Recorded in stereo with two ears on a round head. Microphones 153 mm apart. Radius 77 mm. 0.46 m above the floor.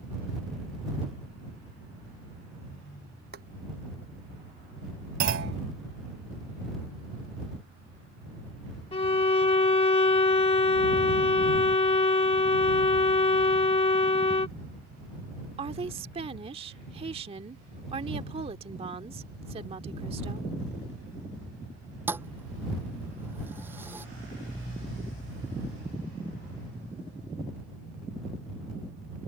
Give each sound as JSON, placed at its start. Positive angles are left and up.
{"t": 3.3, "sound": "boiling", "side_deg": -55}
{"t": 5.2, "sound": "a clunk", "side_deg": -80}
{"t": 8.9, "sound": "a violin", "side_deg": 30}
{"t": 15.6, "sound": "a woman speaking", "side_deg": -35}
{"t": 22.1, "sound": "a thud", "side_deg": -10}